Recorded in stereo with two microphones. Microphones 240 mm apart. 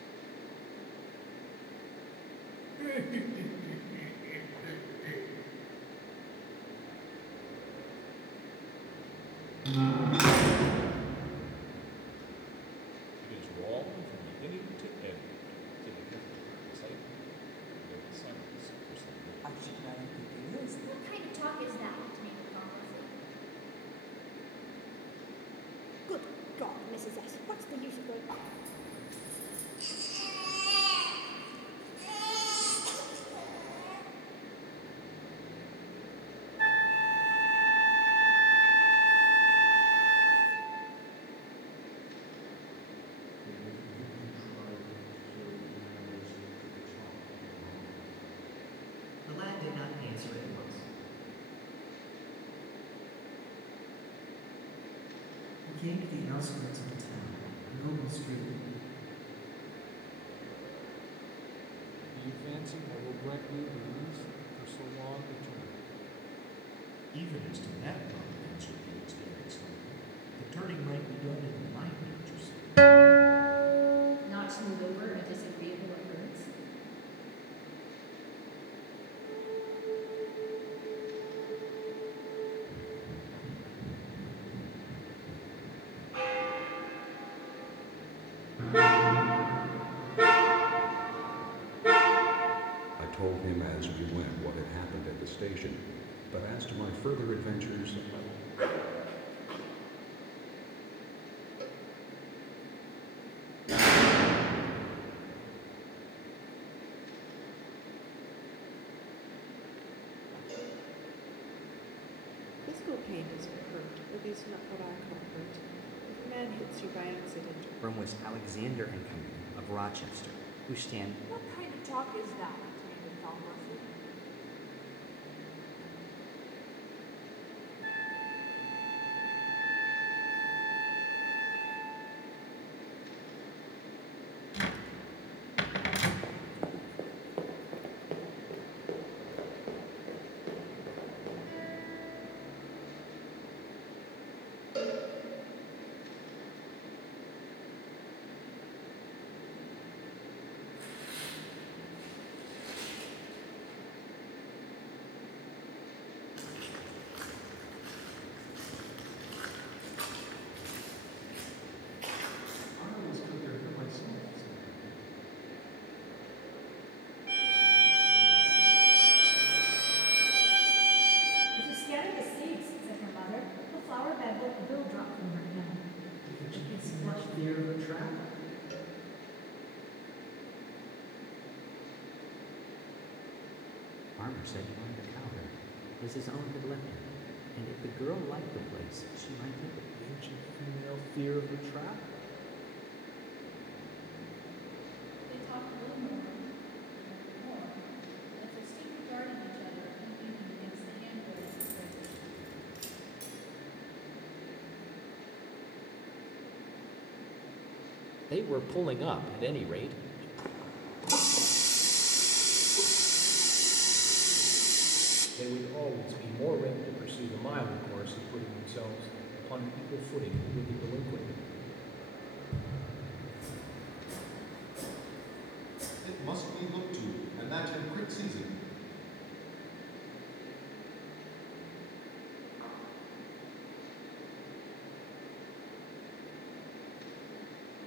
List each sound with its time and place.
2.8 s laughter: 40° right (ahead or behind), 1.7 m; by 5.3 s 55° right (ahead or behind), 3 m
9.7 s a door slam: 5° right (ahead or behind), 3 m
13.2 s a man speaking: 35° right (ahead or behind), 1.4 m
19.4 s a woman speaking: 10° right (ahead or behind), 2 m
20.9 s a woman speaking: 45° right (ahead or behind), 1.7 m
26.1 s a woman speaking: 30° left (ahead or behind), 0.9 m
28.3 s a zipper: 30° left (ahead or behind), 5 m
29.8 s a baby crying: 30° right (ahead or behind), 2.5 m
36.6 s a flute: 55° left (ahead or behind), 0.6 m
43.4 s a man speaking: 65° right (ahead or behind), 4 m
49.3 s a man speaking: 80° right, 4 m
55.7 s a man speaking: 60° right (ahead or behind), 3.5 m
62.1 s a man speaking: 25° right (ahead or behind), 0.9 m
67.1 s a man speaking: centre (ahead or behind), 3 m
72.8 s a guitar: 70° right (ahead or behind), 0.6 m
74.3 s a woman speaking: 15° right (ahead or behind), 4 m
79.2 s a flute: 65° right (ahead or behind), 3 m
82.7 s breathing: 55° right (ahead or behind), 3 m
86.1 s a bell: 70° right (ahead or behind), 5 m
88.6 s a car horn: 5° right (ahead or behind), 2.5 m
93.0 s a man speaking: 40° right (ahead or behind), 1.0 m
98.1 s a zipper: 10° left (ahead or behind), 5.5 m
101.6 s a cowbell: 40° right (ahead or behind), 1.0 m
103.7 s a door slam: 65° right (ahead or behind), 5 m
110.5 s a cowbell: 25° right (ahead or behind), 6 m
112.7 s a woman speaking: 35° right (ahead or behind), 0.9 m
117.8 s a man speaking: 10° right (ahead or behind), 0.7 m
121.3 s a woman speaking: 10° left (ahead or behind), 1.7 m
127.8 s a flute: 65° left (ahead or behind), 1.6 m
134.5 s a cupboard door: 55° left (ahead or behind), 0.7 m
136.2 s running footsteps: centre (ahead or behind), 1.3 m; by 141.4 s 55° right (ahead or behind), 4.5 m
141.5 s a guitar: 60° right (ahead or behind), 6.5 m
144.8 s a cowbell: 20° right (ahead or behind), 6 m
150.7 s tearing paper: 45° right (ahead or behind), 4.5 m
156.4 s footsteps: 75° right (ahead or behind), 3 m; by 162.7 s 25° right (ahead or behind), 3 m
162.8 s a man speaking: 35° left (ahead or behind), 3.5 m
167.3 s a violin: 10° right (ahead or behind), 1.8 m
171.6 s a woman speaking: centre (ahead or behind), 3 m
174.6 s a woman speaking: 5° left (ahead or behind), 5.5 m
176.3 s a man speaking: centre (ahead or behind), 6.5 m
178.7 s a cowbell: 35° right (ahead or behind), 1.3 m
184.2 s a man speaking: 15° left (ahead or behind), 1.0 m
189.9 s a man speaking: 30° right (ahead or behind), 1.0 m
195.3 s a woman speaking: 40° right (ahead or behind), 2 m
201.4 s keys jangling: 55° right (ahead or behind), 1.6 m
203.2 s cutlery clinking: 45° right (ahead or behind), 6.5 m
208.3 s a man speaking: centre (ahead or behind), 0.9 m
210.4 s a running tap: 15° left (ahead or behind), 0.7 m
215.4 s a man speaking: 5° left (ahead or behind), 1.5 m
220.3 s a thud: 75° right (ahead or behind), 4 m
223.3 s chopping: centre (ahead or behind), 5.5 m
226.0 s a man speaking: 25° right (ahead or behind), 3.5 m
232.6 s a thud: 65° right (ahead or behind), 7 m